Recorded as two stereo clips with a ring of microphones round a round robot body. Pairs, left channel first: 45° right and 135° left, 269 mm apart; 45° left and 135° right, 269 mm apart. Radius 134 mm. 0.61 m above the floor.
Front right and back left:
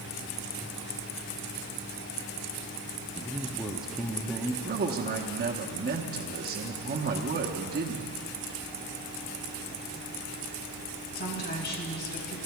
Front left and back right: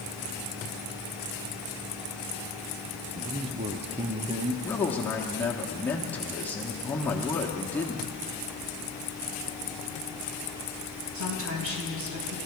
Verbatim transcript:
These words came within. You fellows and I never meant to listen. On my word, we didn't. Sometimes she used to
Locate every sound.
3.1 s a man speaking: 140° right, 0.9 m
4.6 s a man speaking: 125° left, 1.1 m
11.1 s a woman speaking: 95° right, 3.5 m